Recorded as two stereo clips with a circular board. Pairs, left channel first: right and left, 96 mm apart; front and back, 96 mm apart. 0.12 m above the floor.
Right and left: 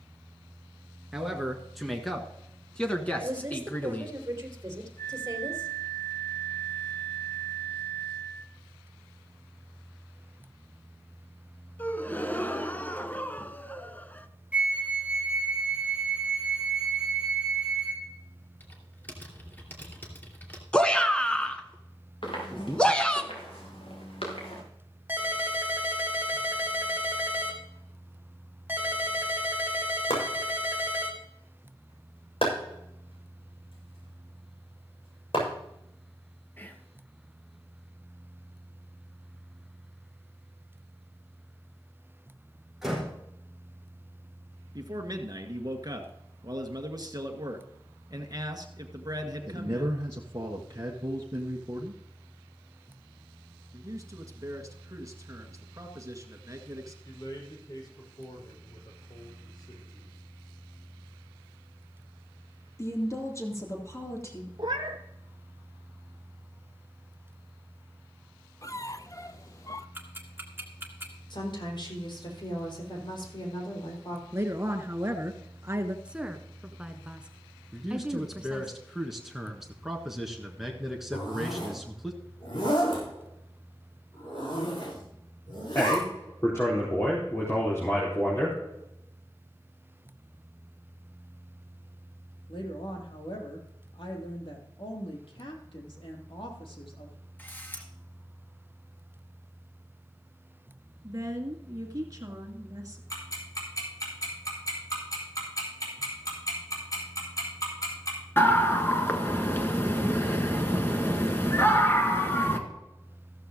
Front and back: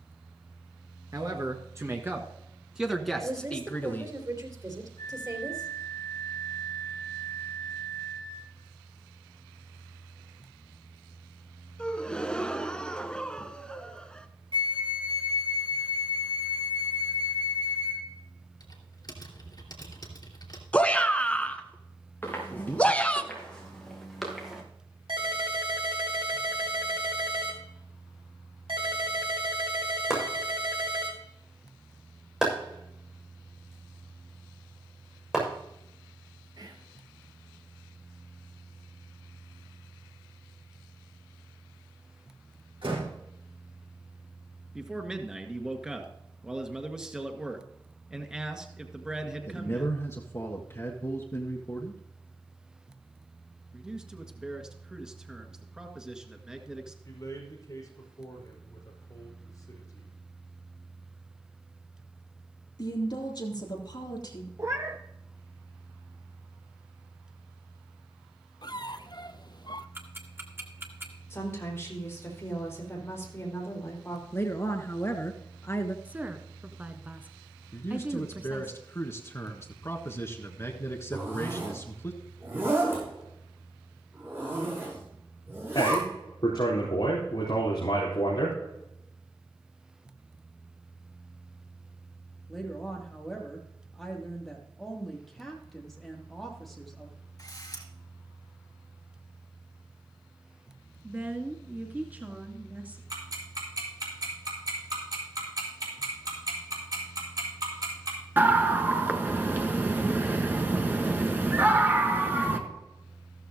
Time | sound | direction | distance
1.1 | a man speaking | 170° left | 1.7 m
3.2 | a woman speaking | 140° left | 3 m
5.0 | a flute | 35° right | 3 m
11.8 | a gasp | 60° right | 0.7 m
14.5 | a flute | 165° left | 1.7 m
18.6 | typing on a keyboard | 25° right | 2.5 m
20.7 | a shout | 40° right | 1.1 m
22.2 | footsteps | 65° right | 5.5 m
25.1 | a ringtone | 160° left | 2.5 m
30.1 | chopping | 95° right | 6.5 m
36.6 | whispering | 155° right | 2.0 m
42.8 | a door slam | 175° left | 4.5 m
44.8 | a man speaking | 100° left | 1.6 m
49.5 | a man speaking | 45° left | 1.5 m
53.7 | a man speaking | 105° left | 1.7 m
57.0 | a man speaking | 50° right | 5.5 m
62.8 | a woman speaking | 35° right | 3.5 m
64.6 | a cat meowing | 125° left | 1.1 m
68.6 | a squeak | 35° right | 0.6 m
70.0 | ticking | 140° left | 2.0 m
71.3 | a woman speaking | 60° right | 4.5 m
74.3 | a woman speaking | 45° left | 1.4 m
76.0 | a woman speaking | 150° left | 1.1 m
77.7 | a man speaking | 5° left | 1.4 m
81.1 | a zipper | 115° right | 5.5 m
85.8 | a man speaking | 35° right | 4 m
92.5 | a woman speaking | 85° right | 3.5 m
97.4 | a camera shutter | 25° right | 2 m
101.0 | a woman speaking | 115° left | 2.0 m
103.1 | ticking | 140° right | 4 m
108.4 | a scream | 130° right | 1.5 m